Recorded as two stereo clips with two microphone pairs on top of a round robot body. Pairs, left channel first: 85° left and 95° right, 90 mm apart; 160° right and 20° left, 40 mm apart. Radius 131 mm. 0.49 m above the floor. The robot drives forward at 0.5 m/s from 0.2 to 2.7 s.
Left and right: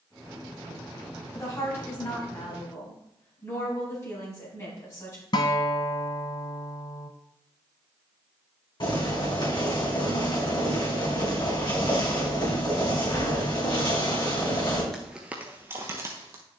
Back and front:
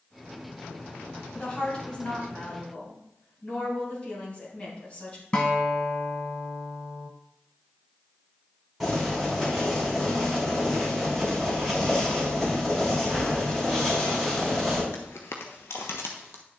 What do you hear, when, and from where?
1.3 s a woman speaking: 135° left, 4 m; by 5.2 s 140° left, 4.5 m
5.3 s a guitar: 135° left, 0.7 m
8.8 s boiling: 120° left, 5 m
14.9 s footsteps: 175° right, 0.5 m; by 16.4 s 150° right, 1.3 m